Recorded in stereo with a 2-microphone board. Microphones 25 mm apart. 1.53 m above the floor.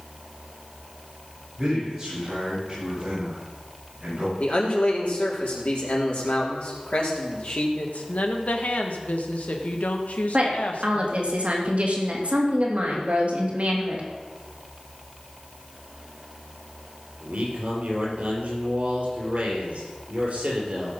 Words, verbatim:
Vidius retired to Ravenna and built. The undulating surface of these endless mountains, crested with sheep. It's none of the hand's business if you don't choose but to ask. But all of this is on condition that something of mine grows into manhood. We come your dungeon walls to raise, your citadel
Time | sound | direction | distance
1.6 | a man speaking | 30° right (ahead or behind) | 7 m
4.4 | a man speaking | 60° left (ahead or behind) | 3.5 m
7.8 | a woman speaking | 70° left (ahead or behind) | 1.7 m
10.3 | a woman speaking | 60° right (ahead or behind) | 3 m
17.2 | a man speaking | 70° right (ahead or behind) | 6 m